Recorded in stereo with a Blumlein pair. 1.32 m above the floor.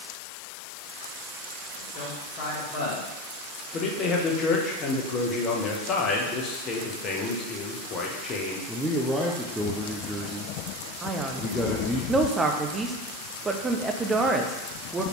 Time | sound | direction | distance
1.8 | a man speaking | 35° left | 2.0 m
3.7 | a man speaking | 30° left | 1.0 m
8.7 | a man speaking | 5° right | 0.5 m
11.0 | a man speaking | 15° right | 0.6 m